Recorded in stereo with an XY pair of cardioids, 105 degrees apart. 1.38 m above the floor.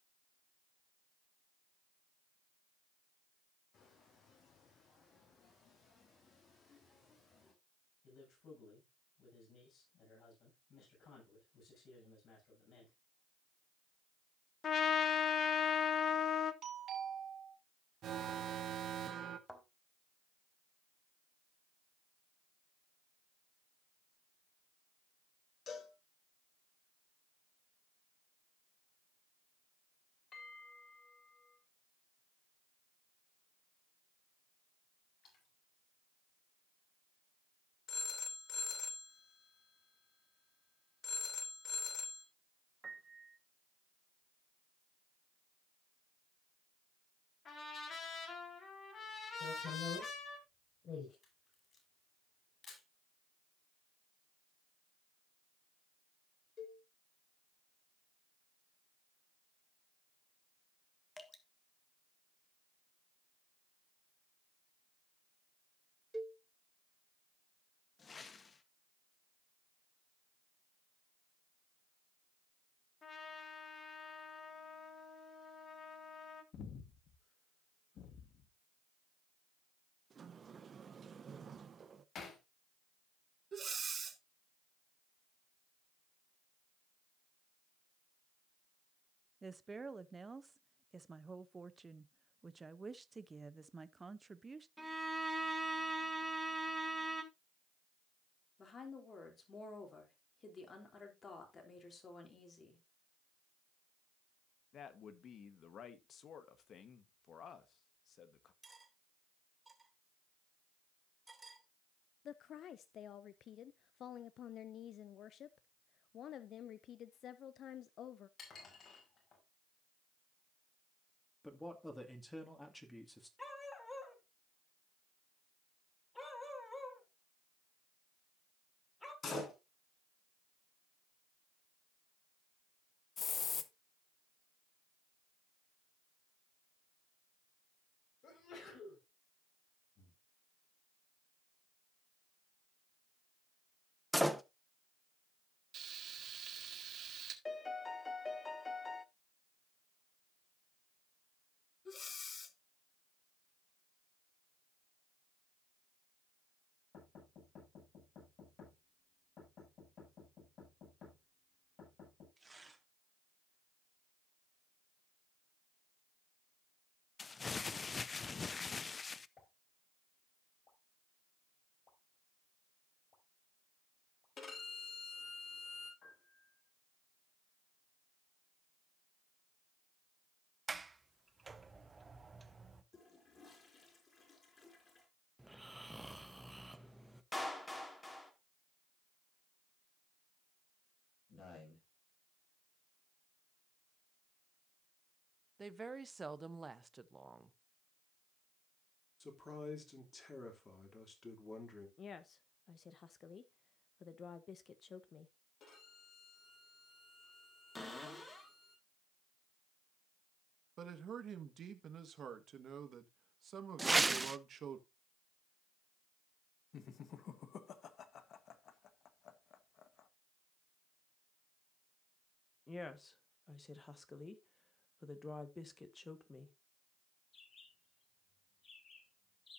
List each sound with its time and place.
3.7 s footsteps: 65° left, 5.5 m; by 7.5 s 40° left, 6 m
8.0 s a man speaking: 65° left, 8 m
14.6 s a trumpet: 50° left, 1.0 m
16.6 s a doorbell: 65° right, 3.5 m
18.0 s an alarm: 60° right, 1.2 m
19.5 s a thud: 5° left, 3.5 m
25.7 s a cowbell: 55° left, 5 m
30.3 s a bell: 50° left, 4.5 m
35.2 s a splash: 70° left, 4.5 m
37.9 s a phone ringing: 50° left, 1.7 m
42.8 s a piano: 30° right, 0.8 m
47.5 s a trumpet: 45° left, 5 m
49.4 s a woman speaking: 60° left, 5.5 m
51.2 s a camera shutter: 40° left, 6.5 m
56.6 s a cowbell: 55° left, 3.5 m
61.2 s dripping: 25° left, 1.5 m
66.1 s a cowbell: 10° right, 0.8 m
68.0 s a whoosh: 35° left, 1.2 m
73.0 s a trumpet: 40° left, 1.6 m
76.5 s breathing: 65° left, 1.5 m
80.1 s a sliding door: 40° right, 0.7 m
82.2 s hammering: 60° left, 3.5 m
83.5 s breathing: 40° right, 2.5 m
89.4 s a woman speaking: 25° right, 0.8 m
94.8 s a violin: 5° right, 2.5 m
98.6 s a woman speaking: 40° left, 3.5 m
104.7 s a man speaking: 60° left, 1.3 m
108.6 s cutlery clinking: 20° right, 3 m
112.2 s a woman speaking: 65° left, 0.5 m
118.4 s dishes clattering: 55° left, 5.5 m
121.4 s a man speaking: 10° left, 2 m
123.4 s a dog barking: 20° left, 3.5 m
129.2 s a door slam: 40° left, 6.5 m
133.2 s a hiss: 45° left, 0.9 m
138.2 s a sneeze: 65° left, 5.5 m
139.9 s breathing: 60° left, 9.5 m
144.1 s a door slam: 5° left, 0.9 m
145.7 s frying: 60° right, 1.9 m
147.4 s a piano: 25° left, 0.9 m
151.8 s breathing: 40° left, 1.2 m
156.9 s knocking: 60° left, 7.5 m
162.4 s tearing paper: 15° right, 2 m
167.2 s crumpling: 35° left, 0.5 m
169.4 s a pop: 45° left, 3 m
174.4 s a violin: 40° left, 3.5 m
176.0 s a piano: 55° left, 7.5 m
180.7 s a sliding door: 25° right, 0.9 m
182.9 s a toilet flushing: 35° left, 5 m
185.4 s snoring: 5° right, 1.0 m
187.3 s a clap: 20° left, 2.5 m
191.3 s a man speaking: 55° left, 6 m
195.6 s a woman speaking: 25° right, 0.9 m
199.2 s a man speaking: 25° left, 3 m
202.0 s a woman speaking: 45° left, 0.9 m
205.6 s a violin: 65° left, 9 m
207.8 s a cupboard door: 25° left, 3 m
210.8 s a man speaking: 55° right, 1.5 m
213.8 s a whoosh: 15° right, 0.6 m
216.7 s laughter: 60° left, 1.4 m
222.7 s a woman speaking: 25° left, 1.5 m
227.3 s a bird: 40° left, 3 m